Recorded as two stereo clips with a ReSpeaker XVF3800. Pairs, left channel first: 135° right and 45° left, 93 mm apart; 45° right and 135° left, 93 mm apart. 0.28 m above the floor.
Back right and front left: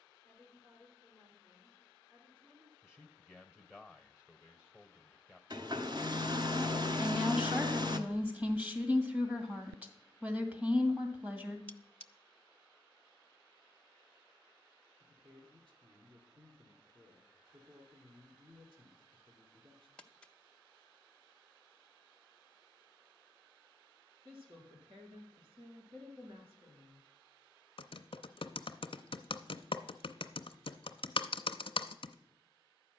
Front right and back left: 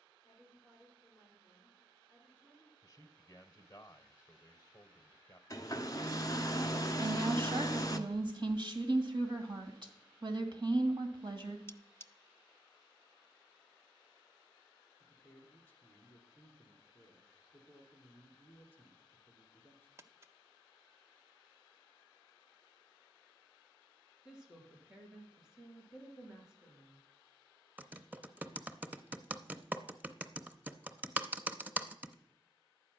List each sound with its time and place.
0.2 s a woman speaking: 25° left, 5 m
2.8 s a man speaking: 30° right, 1.0 m
5.5 s a hair dryer: 5° left, 0.9 m
7.0 s a woman speaking: 115° left, 2 m
11.7 s cutlery clinking: 80° right, 0.6 m
15.0 s a man speaking: 20° left, 3.5 m
20.0 s crumpling: 155° left, 0.7 m
24.2 s a woman speaking: 50° left, 4.5 m
27.8 s typing on a keyboard: 155° right, 0.7 m